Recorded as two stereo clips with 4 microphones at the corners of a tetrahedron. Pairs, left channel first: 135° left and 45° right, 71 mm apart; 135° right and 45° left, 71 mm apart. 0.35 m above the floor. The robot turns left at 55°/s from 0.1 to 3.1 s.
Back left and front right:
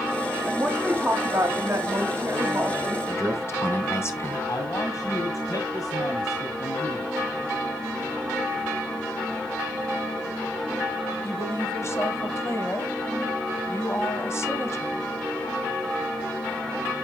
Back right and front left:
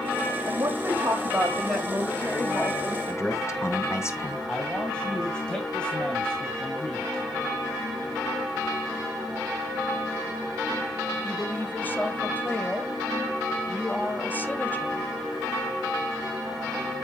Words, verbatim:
want you to talk about in that momentary halting. I drew a ton of ice cream. I want you to take this manuscript and read it. You believe yourself a player? You are a senator.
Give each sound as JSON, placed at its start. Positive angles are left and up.
{"t": 0.5, "sound": "a woman speaking", "azimuth_deg": 20, "distance_m": 2.0}
{"t": 3.1, "sound": "a man speaking", "azimuth_deg": 180, "distance_m": 3.0}
{"t": 4.5, "sound": "a man speaking", "azimuth_deg": 150, "distance_m": 2.0}
{"t": 11.2, "sound": "a woman speaking", "azimuth_deg": 170, "distance_m": 1.9}